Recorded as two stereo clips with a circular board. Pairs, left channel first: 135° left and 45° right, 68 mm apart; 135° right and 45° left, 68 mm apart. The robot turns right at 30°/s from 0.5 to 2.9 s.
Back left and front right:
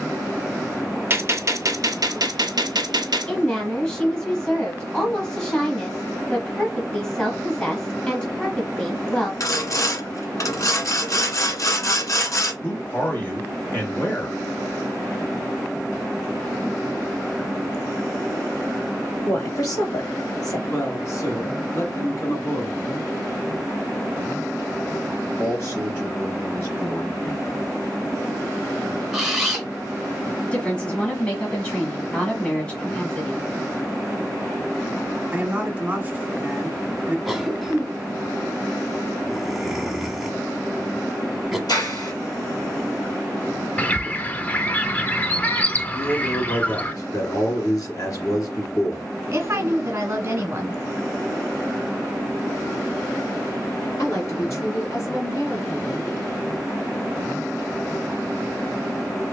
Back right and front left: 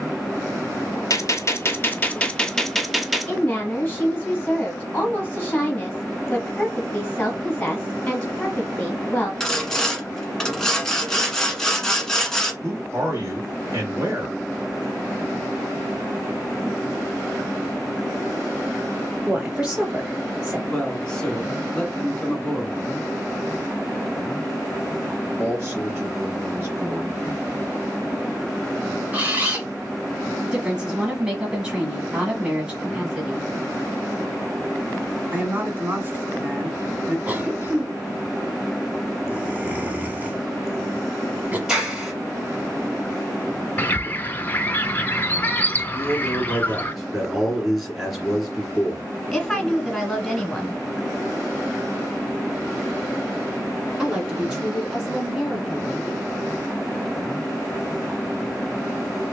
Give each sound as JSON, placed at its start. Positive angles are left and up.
{"t": 1.1, "sound": "a gunshot", "azimuth_deg": -100, "distance_m": 0.6}
{"t": 3.3, "sound": "a woman speaking", "azimuth_deg": -170, "distance_m": 1.3}
{"t": 9.4, "sound": "sawing", "azimuth_deg": 145, "distance_m": 1.0}
{"t": 12.6, "sound": "a man speaking", "azimuth_deg": 85, "distance_m": 2.5}
{"t": 19.2, "sound": "a woman speaking", "azimuth_deg": 120, "distance_m": 2.5}
{"t": 20.7, "sound": "a man speaking", "azimuth_deg": 150, "distance_m": 1.9}
{"t": 25.4, "sound": "a man speaking", "azimuth_deg": 90, "distance_m": 2.5}
{"t": 29.1, "sound": "a camera shutter", "azimuth_deg": 35, "distance_m": 1.4}
{"t": 30.5, "sound": "a woman speaking", "azimuth_deg": 95, "distance_m": 1.5}
{"t": 35.3, "sound": "a woman speaking", "azimuth_deg": 10, "distance_m": 1.3}
{"t": 37.3, "sound": "a cough", "azimuth_deg": 40, "distance_m": 1.1}
{"t": 41.7, "sound": "a clap", "azimuth_deg": 120, "distance_m": 2.5}
{"t": 43.8, "sound": "a bird", "azimuth_deg": -175, "distance_m": 0.6}
{"t": 45.9, "sound": "a man speaking", "azimuth_deg": 130, "distance_m": 2.0}
{"t": 49.3, "sound": "a woman speaking", "azimuth_deg": -55, "distance_m": 1.5}
{"t": 54.0, "sound": "a woman speaking", "azimuth_deg": 120, "distance_m": 1.9}